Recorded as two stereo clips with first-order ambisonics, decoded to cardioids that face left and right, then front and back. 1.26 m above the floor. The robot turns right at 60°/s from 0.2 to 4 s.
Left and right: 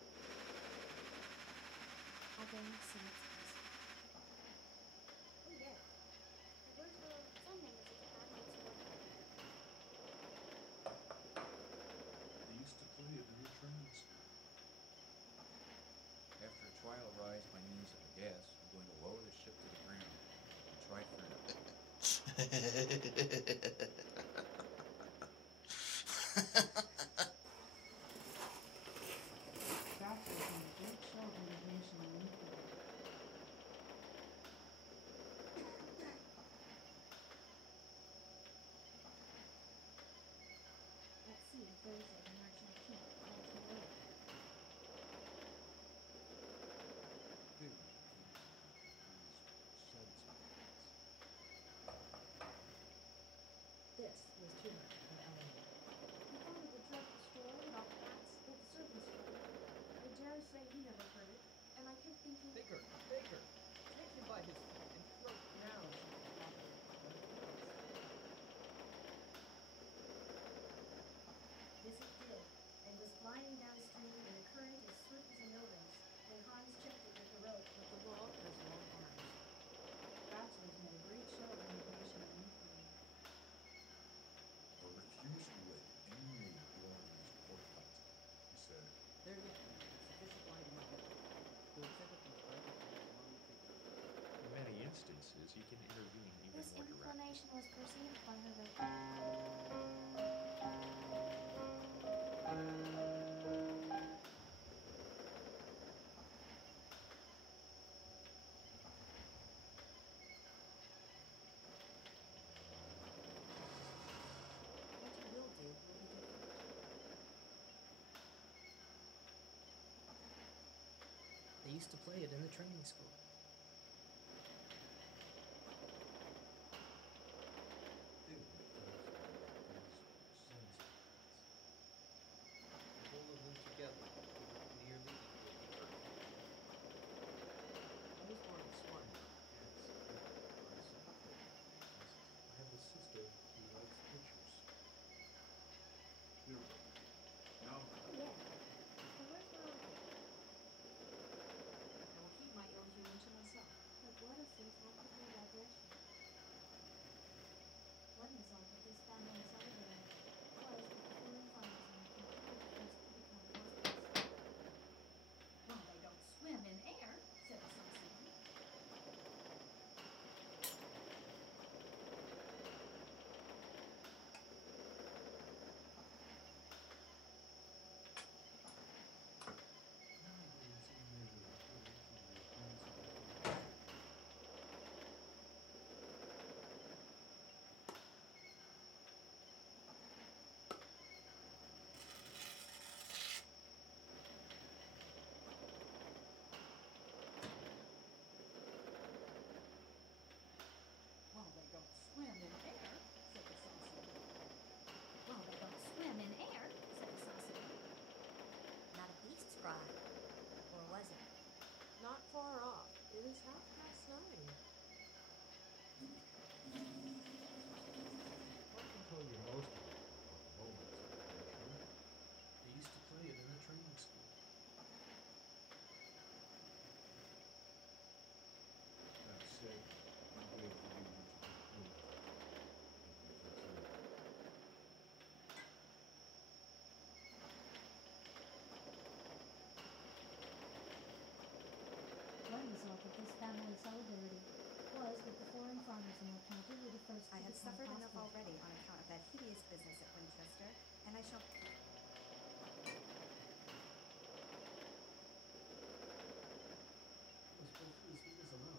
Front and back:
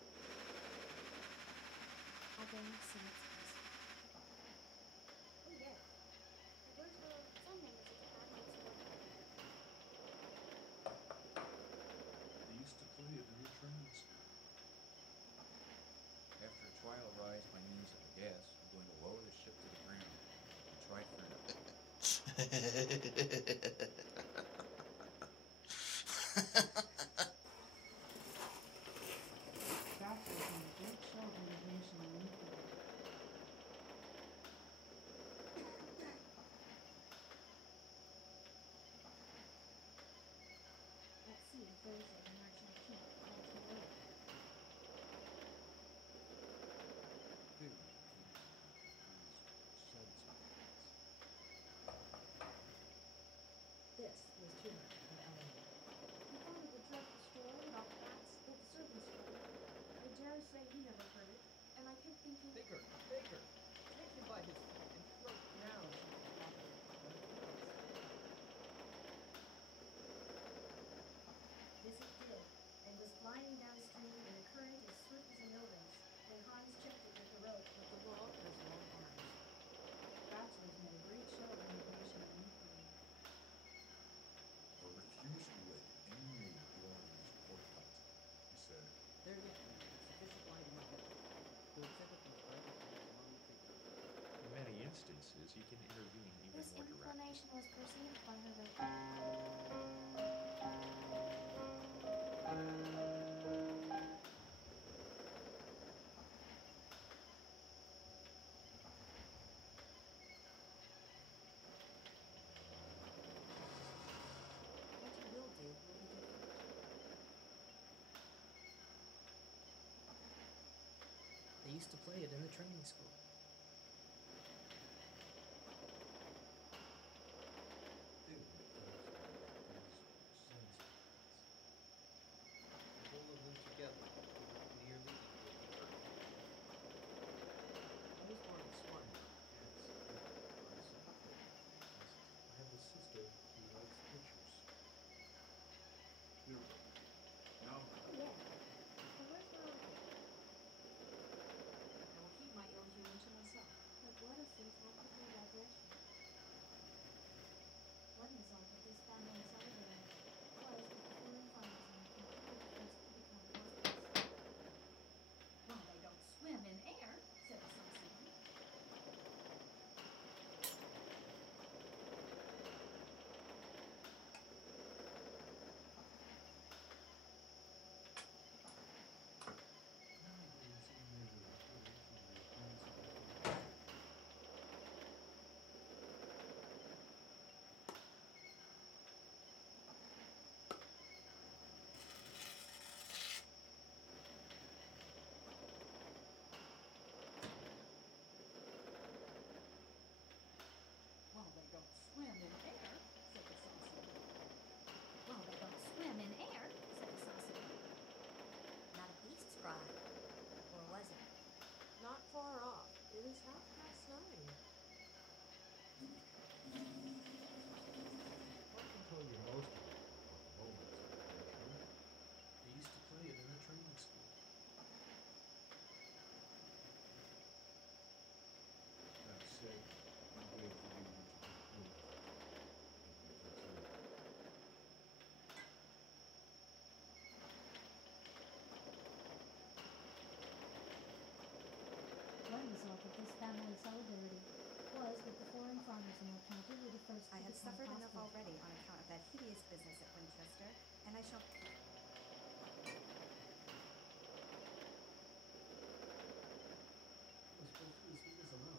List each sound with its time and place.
2.4 s a woman speaking: 50° right, 0.9 m; by 3.7 s 30° left, 0.9 m
5.5 s a woman speaking: 135° left, 1.3 m
7.4 s a woman speaking: 165° right, 0.8 m
10.9 s knocking: 10° right, 0.8 m
12.5 s a man speaking: 50° left, 1.1 m
16.4 s a man speaking: 160° right, 0.7 m
21.5 s laughter: 55° left, 0.6 m
27.4 s footsteps: 15° right, 2 m; by 30.9 s straight behind, 1.3 m
29.9 s a woman speaking: 130° left, 1.0 m
35.5 s a cough: 145° left, 1.7 m
41.2 s a woman speaking: 45° right, 1.7 m
47.6 s a man speaking: 20° left, 0.6 m
51.9 s knocking: straight ahead, 2.5 m
54.0 s a woman speaking: 80° right, 0.6 m
56.3 s a woman speaking: 155° left, 2.5 m
62.5 s a man speaking: 90° right, 0.6 m
65.5 s a woman speaking: 135° left, 0.8 m
71.8 s a woman speaking: 5° left, 2.5 m
77.8 s a woman speaking: 150° right, 0.5 m
80.2 s a woman speaking: 25° right, 0.8 m
84.8 s a man speaking: 80° left, 1.0 m
89.2 s a man speaking: 5° left, 0.6 m
94.4 s a man speaking: 85° left, 0.6 m
96.5 s a woman speaking: 55° right, 1.1 m
98.8 s a piano: 160° right, 0.5 m
104.3 s a rattle: 10° left, 2 m
109.2 s a sliding door: straight ahead, 2.5 m
115.0 s a woman speaking: 80° left, 0.8 m
121.6 s a man speaking: 120° right, 0.5 m
128.2 s a man speaking: 160° left, 2 m
133.0 s a man speaking: 35° right, 0.9 m
138.2 s a man speaking: 160° left, 2 m
142.5 s a man speaking: 35° right, 1.1 m
146.5 s a man speaking: 150° left, 1.1 m
148.0 s a woman speaking: 5° left, 0.6 m
152.1 s a woman speaking: 140° left, 1.9 m
154.0 s a woman speaking: 25° left, 0.7 m
158.2 s a woman speaking: 155° left, 1.5 m
163.5 s hammering: 30° left, 0.5 m
165.7 s a woman speaking: 95° left, 1.6 m
170.6 s breaking glass: 160° left, 1.8 m
174.3 s ticking: 35° left, 1.5 m
178.2 s chopping: 130° left, 2.5 m
180.2 s a man speaking: 10° right, 2.5 m
183.4 s a gunshot: 40° left, 0.6 m
187.9 s chopping: 30° left, 0.7 m
191.9 s tearing paper: 50° right, 0.7 m
197.4 s a gunshot: straight behind, 1.3 m
201.3 s a woman speaking: straight ahead, 0.9 m
205.3 s a woman speaking: 70° left, 0.7 m
208.9 s a woman speaking: 90° right, 0.6 m
212.0 s a woman speaking: 90° right, 0.5 m
216.0 s a toilet flushing: 30° right, 1.3 m
218.7 s a man speaking: 170° right, 0.6 m
222.6 s a man speaking: 65° right, 0.8 m
229.2 s a man speaking: 135° left, 2.5 m
235.6 s a clink: 120° left, 1.2 m
242.5 s a woman speaking: 40° left, 0.7 m
247.3 s a woman speaking: 125° left, 0.7 m
251.5 s a microwave: 85° left, 0.5 m
252.8 s a clink: 105° left, 1.3 m
257.5 s a man speaking: 125° left, 2 m